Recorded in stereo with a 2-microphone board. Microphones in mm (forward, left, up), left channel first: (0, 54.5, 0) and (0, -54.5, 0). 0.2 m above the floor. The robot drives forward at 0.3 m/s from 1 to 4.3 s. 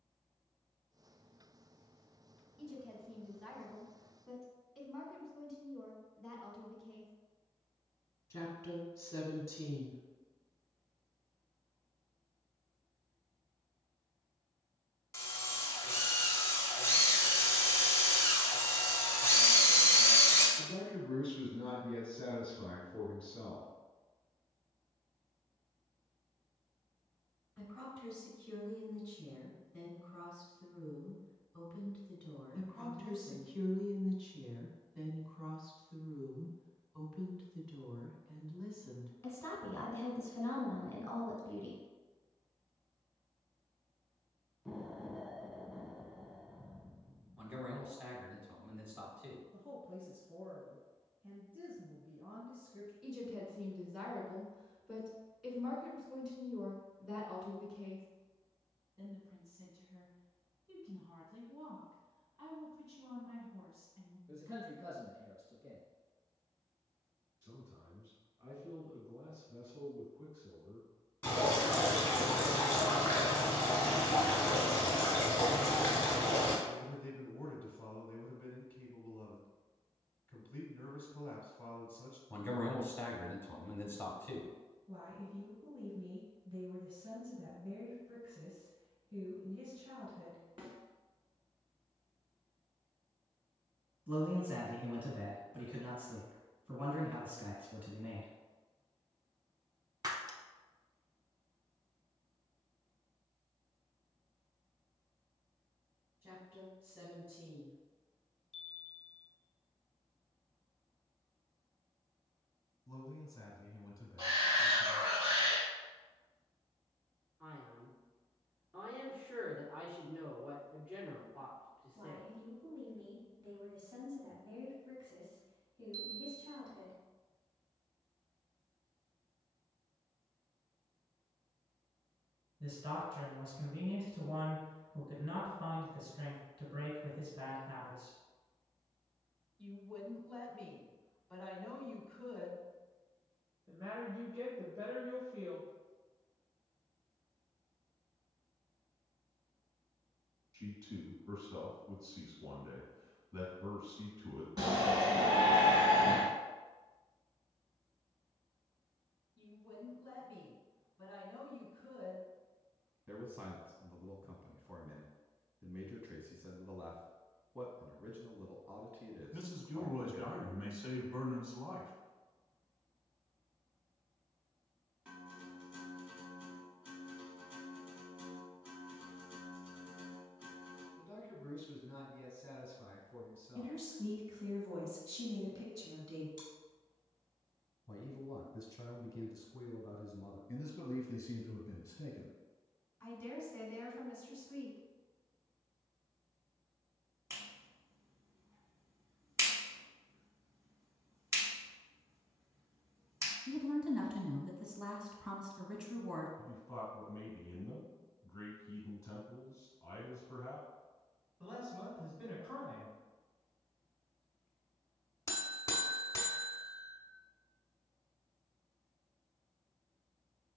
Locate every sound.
2.6 s a woman speaking: 5° right (ahead or behind), 1.3 m
8.3 s a woman speaking: 30° left (ahead or behind), 1.1 m
15.1 s a drill: 25° left (ahead or behind), 0.9 m
20.6 s a man speaking: 10° left (ahead or behind), 1.1 m
27.6 s a woman speaking: 5° left (ahead or behind), 2 m
32.5 s a woman speaking: 10° right (ahead or behind), 1.7 m
39.2 s a woman speaking: 25° left (ahead or behind), 1.4 m
44.6 s an explosion: 5° right (ahead or behind), 0.5 m
47.4 s a man speaking: 15° right (ahead or behind), 1.4 m
49.5 s a woman speaking: 15° right (ahead or behind), 1.4 m
53.0 s a woman speaking: 5° right (ahead or behind), 2 m
59.0 s a woman speaking: 30° right (ahead or behind), 1.4 m
64.3 s a man speaking: 30° right (ahead or behind), 1.5 m
67.4 s a man speaking: 30° right (ahead or behind), 1.7 m
71.2 s dripping: 20° left (ahead or behind), 1.5 m
76.7 s a man speaking: 15° left (ahead or behind), 1.1 m
82.3 s a man speaking: 20° left (ahead or behind), 1.0 m
84.9 s a woman speaking: 50° right (ahead or behind), 2 m
90.6 s a snare drum: 50° right (ahead or behind), 1.1 m
94.1 s a man speaking: 20° right (ahead or behind), 1.6 m
100.0 s breaking glass: 35° right (ahead or behind), 0.6 m
106.2 s a woman speaking: 20° right (ahead or behind), 1.6 m
108.5 s a chime: 70° left (ahead or behind), 0.7 m
112.9 s a man speaking: 35° left (ahead or behind), 1.4 m
114.2 s a shout: 40° right (ahead or behind), 1.4 m
117.4 s a man speaking: 15° right (ahead or behind), 2 m
122.0 s a woman speaking: 40° right (ahead or behind), 2.0 m
125.9 s a chime: 35° right (ahead or behind), 0.6 m
132.6 s a man speaking: 50° right (ahead or behind), 2 m
139.6 s a woman speaking: 5° left (ahead or behind), 1.1 m
143.7 s a woman speaking: 35° right (ahead or behind), 1.9 m
150.5 s a man speaking: 35° right (ahead or behind), 1.6 m
154.6 s a shout: 40° right (ahead or behind), 1.7 m
159.4 s a woman speaking: 20° left (ahead or behind), 1.4 m
163.1 s a man speaking: 15° right (ahead or behind), 1.0 m
169.3 s a man speaking: 20° right (ahead or behind), 1.4 m
175.1 s a guitar: 10° right (ahead or behind), 1.4 m
181.0 s a man speaking: 15° left (ahead or behind), 1.8 m
183.6 s a woman speaking: 40° right (ahead or behind), 1.9 m
186.4 s chewing: 40° right (ahead or behind), 2 m
187.9 s a man speaking: 35° left (ahead or behind), 1.1 m
190.5 s a man speaking: 30° left (ahead or behind), 1.5 m
193.0 s a woman speaking: 15° left (ahead or behind), 1.8 m
197.3 s a clap: 25° right (ahead or behind), 1.0 m
203.5 s a woman speaking: 10° right (ahead or behind), 1.1 m
206.4 s a man speaking: 25° left (ahead or behind), 1.6 m
211.4 s a man speaking: 15° right (ahead or behind), 1.6 m
215.3 s a buzzer: 25° left (ahead or behind), 0.9 m